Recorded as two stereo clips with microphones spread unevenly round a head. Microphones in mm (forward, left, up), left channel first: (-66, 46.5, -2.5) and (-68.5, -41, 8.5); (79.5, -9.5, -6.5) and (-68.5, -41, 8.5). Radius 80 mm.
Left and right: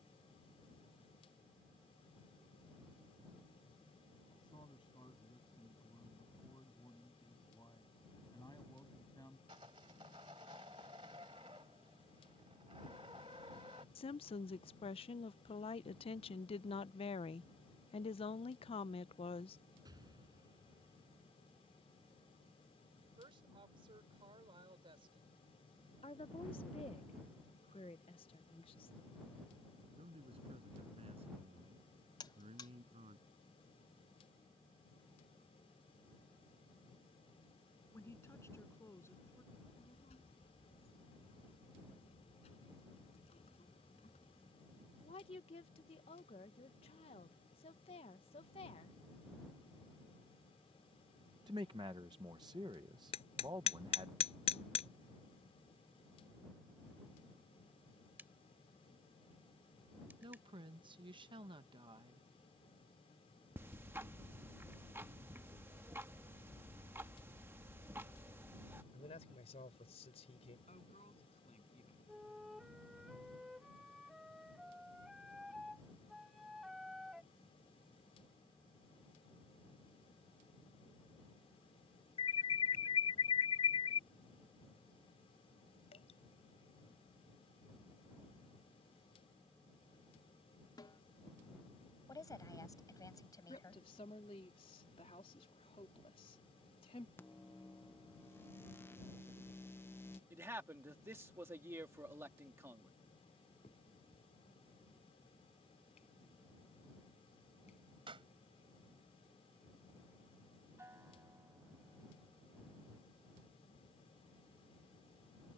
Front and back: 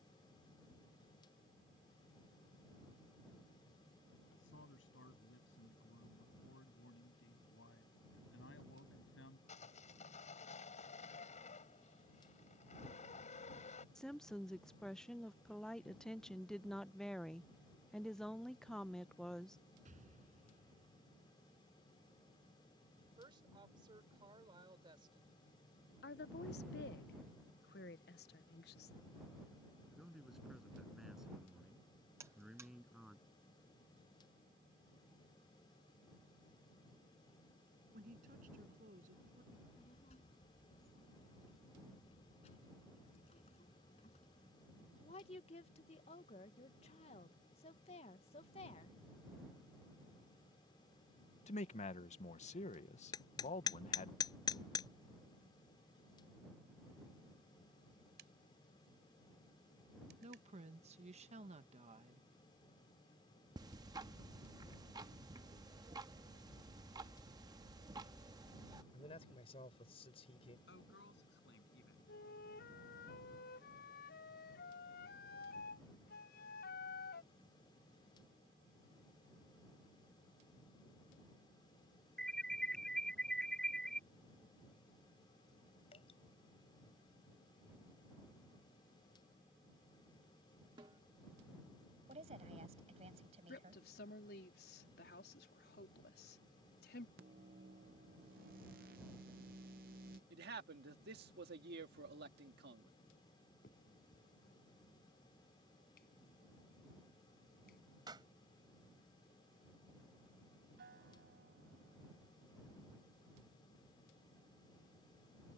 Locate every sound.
4.3 s a man speaking: 25° left; by 9.4 s 15° left
9.5 s sawing: 35° right
13.9 s a woman speaking: 100° left
19.9 s an explosion: 130° right
23.2 s a woman speaking: 110° right
26.0 s a woman speaking: 40° left
29.9 s a man speaking: 80° right
32.2 s a buzzer: 115° left
37.9 s a woman speaking: 150° left
39.5 s a child speaking: 70° left
45.0 s a woman speaking: 65° left
51.5 s a man speaking: 30° right
53.1 s hammering: 80° left
58.2 s a crack: 155° right
60.2 s a woman speaking: 120° right
63.6 s ticking: 130° right
68.9 s a man speaking: 70° left
70.7 s a woman speaking: 40° left
72.1 s a flute: 5° right
82.2 s an alarm: 100° left
85.9 s dripping: 70° left
90.8 s a snare drum: 130° left
92.1 s a woman speaking: 140° left
93.5 s a woman speaking: 45° left
97.2 s a microwave: 150° left
100.3 s a man speaking: 155° right
103.6 s a finger snap: 50° left
108.1 s a pop: 105° right
110.8 s a guitar: 150° right